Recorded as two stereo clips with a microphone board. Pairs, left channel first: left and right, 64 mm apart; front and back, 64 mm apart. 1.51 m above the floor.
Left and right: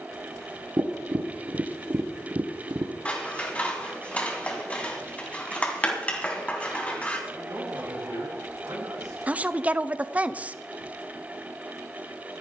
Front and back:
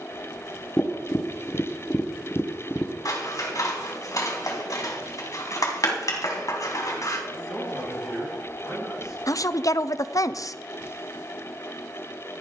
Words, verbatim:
How shall we get over the fence?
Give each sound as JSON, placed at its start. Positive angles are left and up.
{"t": 0.8, "sound": "tapping", "azimuth_deg": -55, "distance_m": 1.3}
{"t": 3.0, "sound": "scissors", "azimuth_deg": 20, "distance_m": 3.0}
{"t": 7.3, "sound": "a man speaking", "azimuth_deg": -100, "distance_m": 9.0}
{"t": 9.3, "sound": "a woman speaking", "azimuth_deg": -25, "distance_m": 0.7}